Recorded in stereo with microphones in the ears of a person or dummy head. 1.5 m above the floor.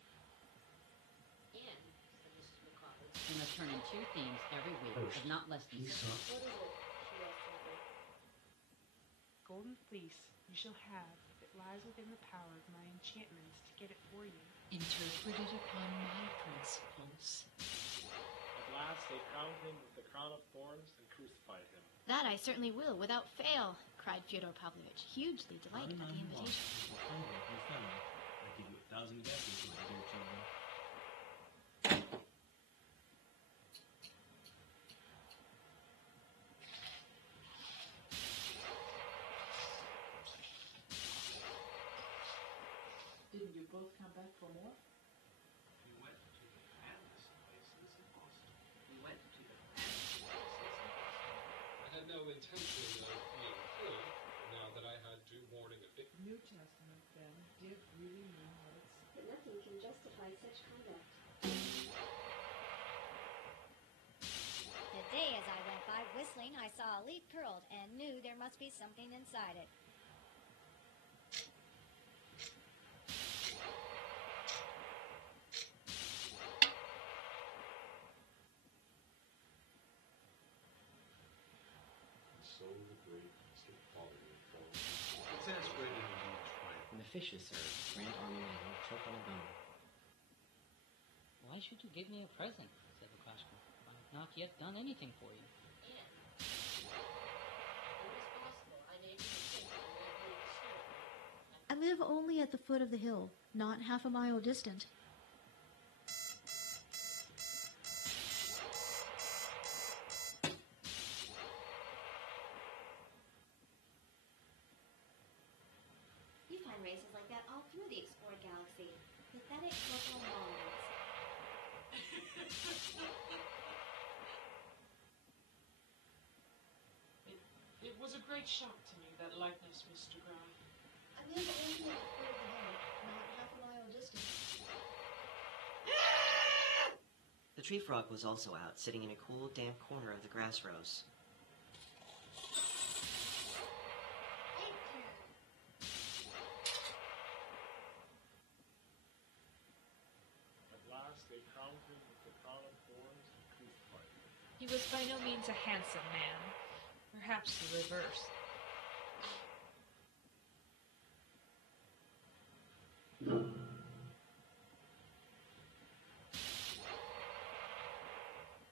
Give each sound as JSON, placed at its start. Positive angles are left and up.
{"t": 1.5, "sound": "a woman speaking", "side_deg": -90, "distance_m": 5.0}
{"t": 3.3, "sound": "a woman speaking", "side_deg": -80, "distance_m": 1.1}
{"t": 4.9, "sound": "a man speaking", "side_deg": -70, "distance_m": 4.5}
{"t": 6.3, "sound": "a woman speaking", "side_deg": -70, "distance_m": 5.5}
{"t": 9.4, "sound": "a woman speaking", "side_deg": 5, "distance_m": 1.4}
{"t": 14.7, "sound": "a woman speaking", "side_deg": -70, "distance_m": 2.5}
{"t": 18.6, "sound": "a man speaking", "side_deg": -10, "distance_m": 2.5}
{"t": 22.1, "sound": "a woman speaking", "side_deg": 80, "distance_m": 0.6}
{"t": 25.7, "sound": "a man speaking", "side_deg": 85, "distance_m": 1.7}
{"t": 31.8, "sound": "a door slam", "side_deg": -15, "distance_m": 0.7}
{"t": 33.7, "sound": "scissors", "side_deg": -75, "distance_m": 7.5}
{"t": 36.6, "sound": "chewing", "side_deg": -45, "distance_m": 3.0}
{"t": 43.3, "sound": "a woman speaking", "side_deg": -70, "distance_m": 4.0}
{"t": 45.8, "sound": "a man speaking", "side_deg": -55, "distance_m": 9.0}
{"t": 48.9, "sound": "a man speaking", "side_deg": -90, "distance_m": 5.5}
{"t": 51.8, "sound": "a man speaking", "side_deg": -60, "distance_m": 6.5}
{"t": 56.1, "sound": "a woman speaking", "side_deg": -35, "distance_m": 1.6}
{"t": 59.1, "sound": "a woman speaking", "side_deg": -85, "distance_m": 4.5}
{"t": 61.4, "sound": "a snare drum", "side_deg": -80, "distance_m": 9.5}
{"t": 64.9, "sound": "a woman speaking", "side_deg": 45, "distance_m": 0.7}
{"t": 71.3, "sound": "ticking", "side_deg": -45, "distance_m": 1.1}
{"t": 76.6, "sound": "a snare drum", "side_deg": -45, "distance_m": 0.5}
{"t": 82.3, "sound": "a man speaking", "side_deg": -60, "distance_m": 6.0}
{"t": 85.3, "sound": "a man speaking", "side_deg": 10, "distance_m": 3.5}
{"t": 86.9, "sound": "a man speaking", "side_deg": -5, "distance_m": 1.7}
{"t": 91.4, "sound": "a man speaking", "side_deg": 25, "distance_m": 0.7}
{"t": 95.8, "sound": "a woman speaking", "side_deg": -60, "distance_m": 9.0}
{"t": 101.7, "sound": "a woman speaking", "side_deg": 60, "distance_m": 0.6}
{"t": 106.1, "sound": "an alarm clock", "side_deg": -50, "distance_m": 1.6}
{"t": 110.4, "sound": "a thud", "side_deg": 15, "distance_m": 1.0}
{"t": 116.5, "sound": "a woman speaking", "side_deg": -50, "distance_m": 3.5}
{"t": 121.9, "sound": "a giggle", "side_deg": -85, "distance_m": 8.0}
{"t": 127.2, "sound": "a woman speaking", "side_deg": -75, "distance_m": 9.0}
{"t": 131.2, "sound": "a woman speaking", "side_deg": -85, "distance_m": 8.0}
{"t": 135.9, "sound": "a scream", "side_deg": -85, "distance_m": 4.5}
{"t": 137.6, "sound": "a man speaking", "side_deg": -80, "distance_m": 1.4}
{"t": 141.7, "sound": "a dropped coin", "side_deg": 10, "distance_m": 1.6}
{"t": 144.6, "sound": "a child speaking", "side_deg": -70, "distance_m": 9.0}
{"t": 146.7, "sound": "a camera shutter", "side_deg": -85, "distance_m": 5.0}
{"t": 150.7, "sound": "a man speaking", "side_deg": -25, "distance_m": 2.0}
{"t": 154.6, "sound": "a woman speaking", "side_deg": -55, "distance_m": 2.0}
{"t": 159.2, "sound": "a snare drum", "side_deg": -75, "distance_m": 2.5}
{"t": 163.2, "sound": "a piano", "side_deg": -45, "distance_m": 5.5}